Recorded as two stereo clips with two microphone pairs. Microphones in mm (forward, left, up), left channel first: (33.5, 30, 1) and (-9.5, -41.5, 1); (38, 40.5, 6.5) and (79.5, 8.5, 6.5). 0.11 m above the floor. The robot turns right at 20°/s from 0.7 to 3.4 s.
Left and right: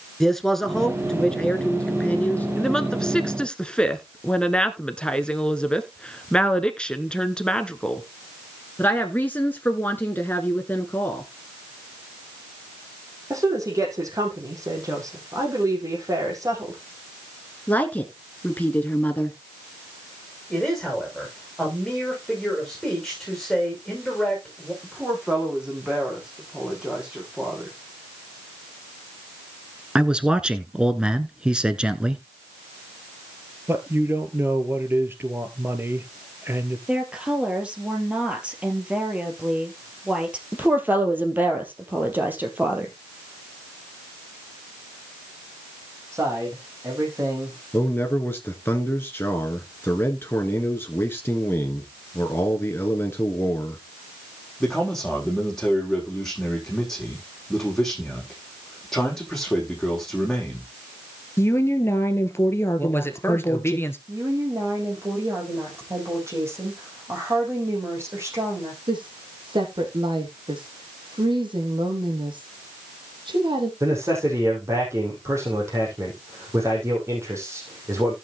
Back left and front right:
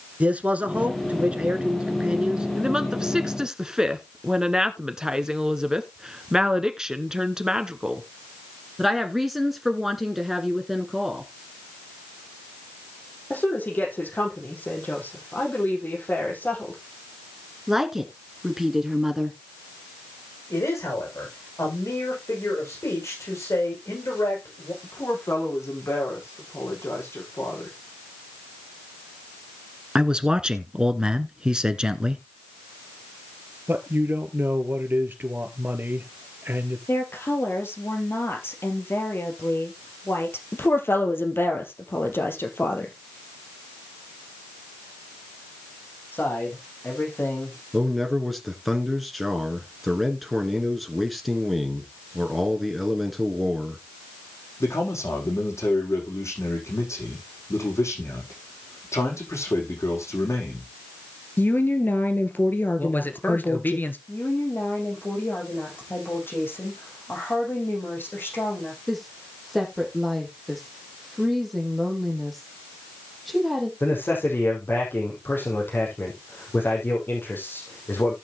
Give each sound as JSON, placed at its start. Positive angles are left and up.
{"t": 0.2, "sound": "a man speaking", "azimuth_deg": -20, "distance_m": 1.3}
{"t": 2.6, "sound": "a woman speaking", "azimuth_deg": -10, "distance_m": 1.1}
{"t": 8.8, "sound": "a woman speaking", "azimuth_deg": 40, "distance_m": 1.2}
{"t": 13.3, "sound": "a woman speaking", "azimuth_deg": -165, "distance_m": 4.5}
{"t": 17.7, "sound": "a woman speaking", "azimuth_deg": 30, "distance_m": 1.6}
{"t": 20.5, "sound": "a man speaking", "azimuth_deg": 150, "distance_m": 8.5}
{"t": 24.8, "sound": "a woman speaking", "azimuth_deg": 160, "distance_m": 5.5}
{"t": 29.9, "sound": "a man speaking", "azimuth_deg": -65, "distance_m": 1.1}
{"t": 33.7, "sound": "a man speaking", "azimuth_deg": -65, "distance_m": 1.9}
{"t": 36.9, "sound": "a woman speaking", "azimuth_deg": 165, "distance_m": 2.5}
{"t": 40.5, "sound": "a woman speaking", "azimuth_deg": 175, "distance_m": 2.5}
{"t": 46.1, "sound": "a man speaking", "azimuth_deg": -175, "distance_m": 5.5}
{"t": 47.7, "sound": "a man speaking", "azimuth_deg": 50, "distance_m": 1.5}
{"t": 54.6, "sound": "a man speaking", "azimuth_deg": 145, "distance_m": 4.5}
{"t": 61.4, "sound": "a woman speaking", "azimuth_deg": 105, "distance_m": 1.7}
{"t": 62.8, "sound": "a man speaking", "azimuth_deg": 110, "distance_m": 1.6}
{"t": 64.1, "sound": "a woman speaking", "azimuth_deg": 180, "distance_m": 6.0}
{"t": 68.9, "sound": "a woman speaking", "azimuth_deg": -130, "distance_m": 3.5}
{"t": 73.8, "sound": "a man speaking", "azimuth_deg": -175, "distance_m": 4.5}